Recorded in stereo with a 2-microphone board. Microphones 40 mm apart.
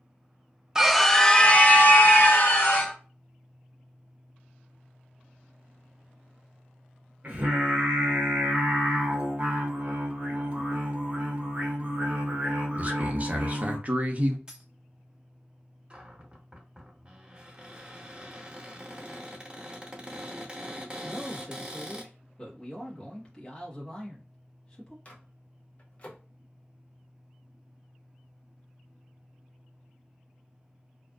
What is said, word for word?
This being satisfactory, he... But we are going to the Isles of Iron. Simple.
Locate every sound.
0.8 s a scream: 15° right (ahead or behind), 0.5 m; by 2.9 s 70° left (ahead or behind), 1.2 m
7.2 s singing: 40° right (ahead or behind), 1.0 m
12.8 s a man speaking: 35° right (ahead or behind), 0.6 m
14.5 s a dropped coin: 20° right (ahead or behind), 0.8 m
15.9 s a cupboard door: 25° right (ahead or behind), 0.8 m
21.0 s a man speaking: 15° left (ahead or behind), 1.2 m
25.1 s a microwave: 30° left (ahead or behind), 0.8 m